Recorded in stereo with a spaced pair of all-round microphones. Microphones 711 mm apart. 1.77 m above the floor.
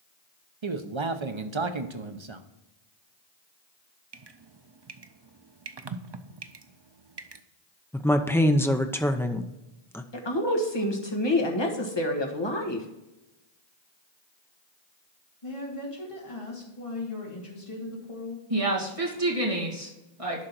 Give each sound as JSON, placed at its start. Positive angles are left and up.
{"t": 0.6, "sound": "a man speaking", "side_deg": -40, "distance_m": 0.8}
{"t": 4.1, "sound": "dripping", "side_deg": -40, "distance_m": 0.6}
{"t": 7.9, "sound": "a woman speaking", "side_deg": 5, "distance_m": 0.6}
{"t": 10.1, "sound": "a woman speaking", "side_deg": 35, "distance_m": 1.6}
{"t": 15.4, "sound": "a woman speaking", "side_deg": 45, "distance_m": 2.5}
{"t": 18.5, "sound": "a woman speaking", "side_deg": -50, "distance_m": 2.5}